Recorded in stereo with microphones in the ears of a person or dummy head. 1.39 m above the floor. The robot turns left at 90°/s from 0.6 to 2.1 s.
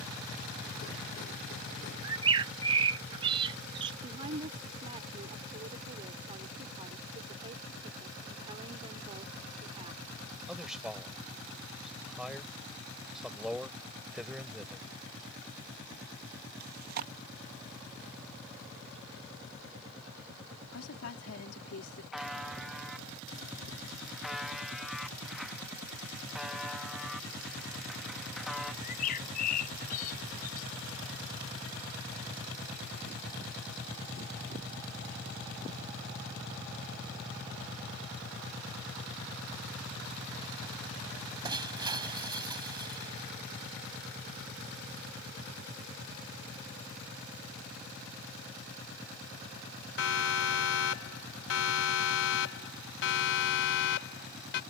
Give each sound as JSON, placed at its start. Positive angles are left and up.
{"t": 2.0, "sound": "a bird", "side_deg": -25}
{"t": 4.0, "sound": "a woman speaking", "side_deg": -30}
{"t": 10.5, "sound": "a man speaking", "side_deg": -5}
{"t": 16.6, "sound": "chewing", "side_deg": -45}
{"t": 20.7, "sound": "a woman speaking", "side_deg": 80}
{"t": 22.1, "sound": "a buzzer", "side_deg": 0}
{"t": 28.8, "sound": "a bird", "side_deg": 45}
{"t": 41.4, "sound": "breaking glass", "side_deg": -20}
{"t": 50.0, "sound": "a siren", "side_deg": 80}